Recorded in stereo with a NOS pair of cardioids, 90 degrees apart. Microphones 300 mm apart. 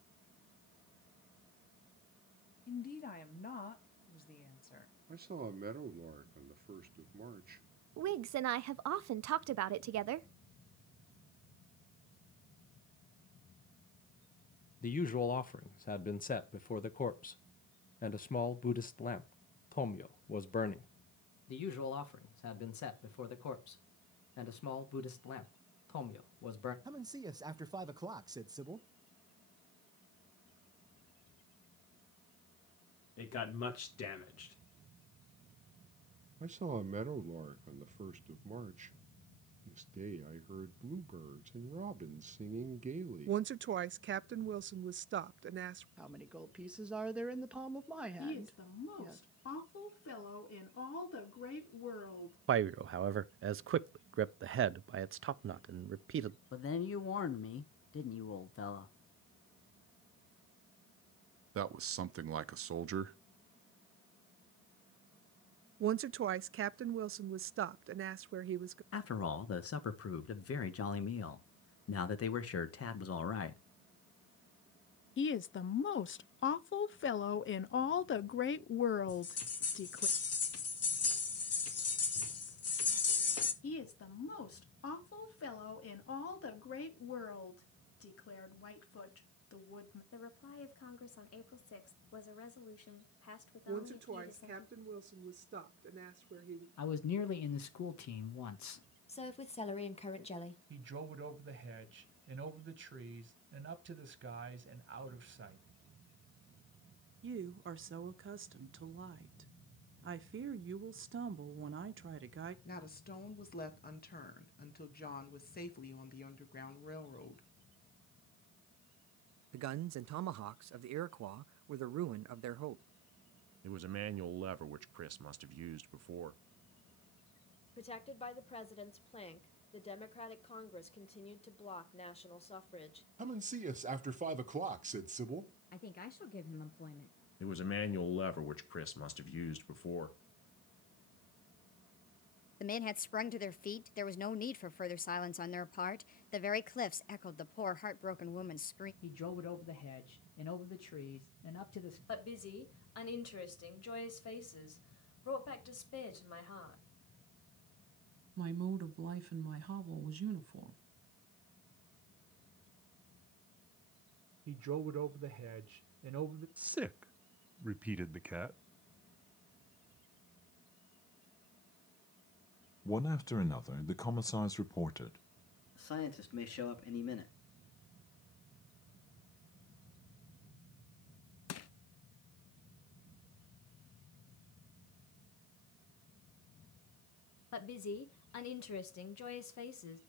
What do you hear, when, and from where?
2.7 s a woman speaking: 30° left, 2 m
5.1 s a man speaking: 30° right, 1.4 m
8.0 s a woman speaking: 65° right, 0.7 m
14.8 s a man speaking: 30° left, 1.1 m
21.5 s a man speaking: 70° left, 2 m
26.9 s a man speaking: 15° right, 1.0 m
33.2 s a man speaking: 55° left, 1.8 m
36.4 s a man speaking: 25° right, 0.9 m
43.3 s a woman speaking: 40° right, 0.5 m
46.0 s a woman speaking: 5° right, 1.5 m
48.2 s a woman speaking: 50° left, 3 m
52.5 s a man speaking: 45° right, 0.7 m
56.5 s a man speaking: 45° left, 1.1 m
61.5 s a man speaking: 50° right, 0.9 m
65.8 s a woman speaking: 45° right, 0.6 m
68.9 s a man speaking: 50° left, 1.6 m
75.2 s a woman speaking: 40° left, 0.7 m
79.1 s a bell: 50° left, 2 m
83.6 s a woman speaking: 50° left, 3 m
90.1 s a woman speaking: 50° left, 2.5 m
93.7 s a woman speaking: 35° right, 1.6 m
96.8 s a man speaking: 65° left, 1.8 m
99.1 s a woman speaking: 20° left, 1.9 m
100.7 s a man speaking: 40° right, 1.9 m
107.2 s a woman speaking: 40° right, 1.3 m
112.7 s a woman speaking: 30° left, 2 m
119.5 s a man speaking: 70° right, 0.6 m
123.6 s a man speaking: 60° right, 0.8 m
127.8 s a woman speaking: 20° left, 1.7 m
133.2 s a man speaking: 25° right, 1.7 m
135.7 s a woman speaking: 30° left, 1.1 m
137.4 s a man speaking: 45° left, 1.7 m
142.6 s a woman speaking: 30° left, 0.5 m
149.0 s a man speaking: 60° left, 1.5 m
152.1 s a woman speaking: 55° left, 3 m
158.4 s a woman speaking: 50° right, 1.7 m
164.5 s a man speaking: 60° right, 1.2 m
166.6 s a man speaking: 5° right, 0.6 m
172.8 s a man speaking: 10° left, 0.9 m
175.8 s a man speaking: 55° left, 2.5 m
181.5 s crushing: 55° left, 0.9 m
187.5 s a woman speaking: 65° left, 1.9 m